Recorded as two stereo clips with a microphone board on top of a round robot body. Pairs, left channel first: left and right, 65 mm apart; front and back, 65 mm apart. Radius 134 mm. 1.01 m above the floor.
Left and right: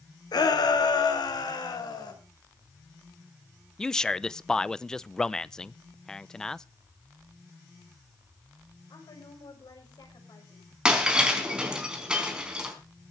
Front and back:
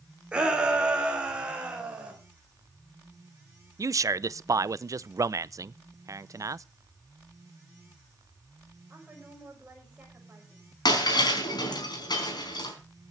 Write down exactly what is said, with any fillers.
You sure this spy wasn't just romancing? Harrington asked. Offer no more bloody sacrifices.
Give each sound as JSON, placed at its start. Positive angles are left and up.
{"t": 0.3, "sound": "a shout", "azimuth_deg": 105, "distance_m": 3.0}
{"t": 3.8, "sound": "a man speaking", "azimuth_deg": 170, "distance_m": 0.7}
{"t": 8.9, "sound": "a woman speaking", "azimuth_deg": 105, "distance_m": 6.5}
{"t": 10.8, "sound": "breaking glass", "azimuth_deg": -10, "distance_m": 4.0}